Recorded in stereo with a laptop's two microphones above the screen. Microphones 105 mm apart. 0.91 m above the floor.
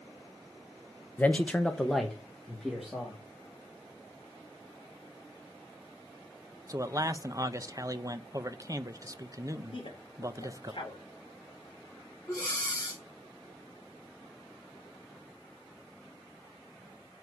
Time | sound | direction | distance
1.2 | a man speaking | 15° left (ahead or behind) | 0.8 m
6.7 | a man speaking | 35° right (ahead or behind) | 0.5 m
9.7 | a man speaking | 55° left (ahead or behind) | 3 m
12.3 | breathing | 10° left (ahead or behind) | 7 m